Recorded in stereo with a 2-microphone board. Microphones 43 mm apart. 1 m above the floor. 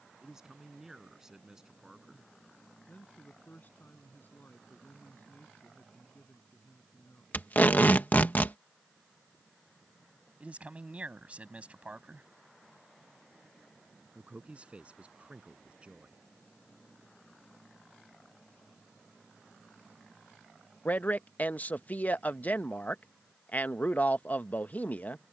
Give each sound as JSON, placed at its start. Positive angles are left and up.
{"t": 0.2, "sound": "a man speaking", "side_deg": -10}
{"t": 2.9, "sound": "a man speaking", "side_deg": 45}
{"t": 7.3, "sound": "tape being pulled", "side_deg": 45}
{"t": 10.4, "sound": "a man speaking", "side_deg": -30}
{"t": 14.2, "sound": "a man speaking", "side_deg": -30}
{"t": 20.9, "sound": "a man speaking", "side_deg": 40}